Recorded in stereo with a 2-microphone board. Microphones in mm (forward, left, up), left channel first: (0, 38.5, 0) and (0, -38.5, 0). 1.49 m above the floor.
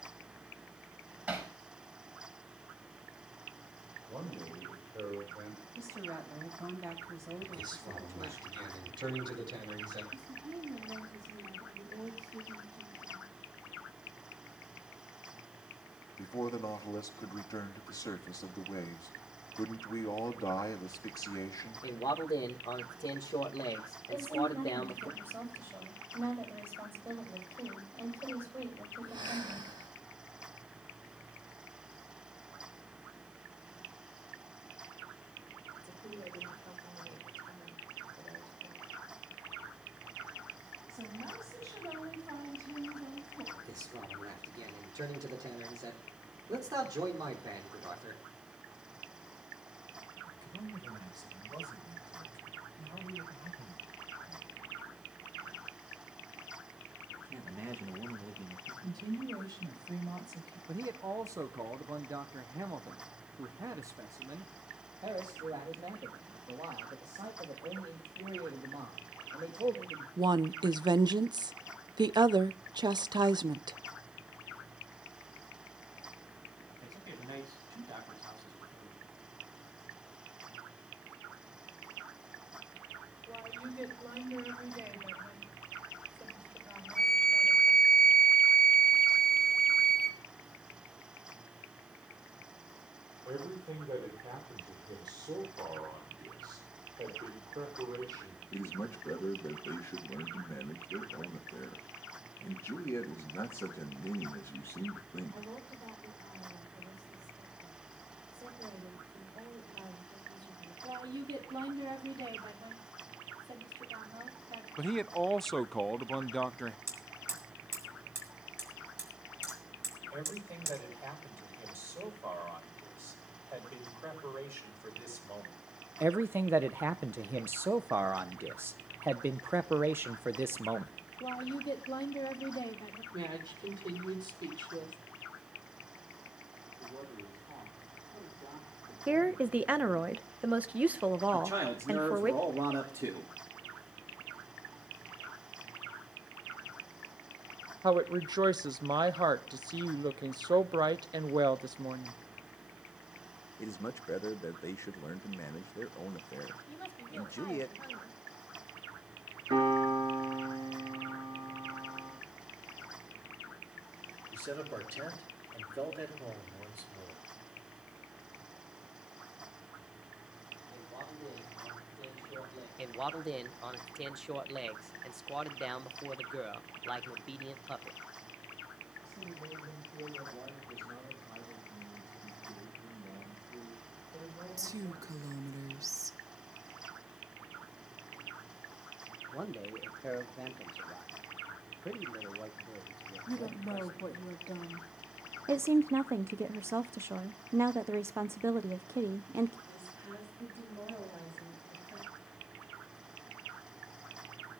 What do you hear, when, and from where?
1.3 s hammering: 25° right (ahead or behind), 6 m
4.1 s a man speaking: 55° right (ahead or behind), 7.5 m
5.8 s a woman speaking: 40° right (ahead or behind), 6 m
7.4 s a man speaking: 80° right, 9.5 m
10.1 s a woman speaking: 70° right (ahead or behind), 3.5 m
16.2 s a man speaking: 55° left (ahead or behind), 2.5 m
21.8 s a man speaking: 85° left, 1.7 m
24.1 s a woman speaking: 35° right (ahead or behind), 9 m
29.0 s breathing: 75° right (ahead or behind), 5 m
35.8 s a woman speaking: 85° right, 5 m
40.9 s a woman speaking: 45° right (ahead or behind), 8.5 m
43.5 s a man speaking: 60° right (ahead or behind), 3.5 m
50.2 s a man speaking: 65° right (ahead or behind), 7 m
57.2 s a man speaking: 30° right (ahead or behind), 1.7 m
58.8 s a woman speaking: 70° right (ahead or behind), 7 m
60.7 s a man speaking: 45° right (ahead or behind), 1.2 m
65.0 s a man speaking: 90° right, 2.5 m
70.2 s a woman speaking: 70° right (ahead or behind), 0.6 m
76.7 s a man speaking: 60° right (ahead or behind), 8 m
83.3 s a woman speaking: 30° right (ahead or behind), 7 m
87.0 s a flute: 5° left (ahead or behind), 1.4 m
93.2 s a man speaking: 80° right, 4.5 m
98.5 s a man speaking: 30° left (ahead or behind), 1.8 m
105.3 s a woman speaking: 75° right (ahead or behind), 6 m
110.8 s a woman speaking: 75° right (ahead or behind), 4 m
114.8 s a man speaking: 5° left (ahead or behind), 0.5 m
116.9 s hammering: 35° right (ahead or behind), 4.5 m
120.1 s a man speaking: 35° right (ahead or behind), 7.5 m
126.0 s a man speaking: 30° right (ahead or behind), 0.6 m
131.2 s a woman speaking: 80° left, 2.5 m
133.1 s a woman speaking: 85° right, 5 m
136.7 s a man speaking: 65° right (ahead or behind), 5 m
139.1 s a woman speaking: 20° right (ahead or behind), 0.9 m
141.3 s a man speaking: 40° right (ahead or behind), 3.5 m
147.8 s a woman speaking: 65° right (ahead or behind), 0.8 m
153.6 s a man speaking: 40° left (ahead or behind), 0.7 m
156.7 s a woman speaking: 20° left (ahead or behind), 3 m
159.5 s a piano: 75° right (ahead or behind), 5.5 m
164.3 s a man speaking: 30° right (ahead or behind), 4.5 m
170.7 s a man speaking: 90° right, 6.5 m
172.8 s a man speaking: 5° right (ahead or behind), 0.7 m
179.0 s a man speaking: 40° right (ahead or behind), 7 m
184.6 s a woman speaking: 50° right (ahead or behind), 0.6 m
189.3 s a man speaking: 5° right (ahead or behind), 1.0 m
193.3 s a woman speaking: 60° left (ahead or behind), 2.5 m
195.5 s a woman speaking: 35° right (ahead or behind), 0.6 m
199.7 s a woman speaking: 30° right (ahead or behind), 10 m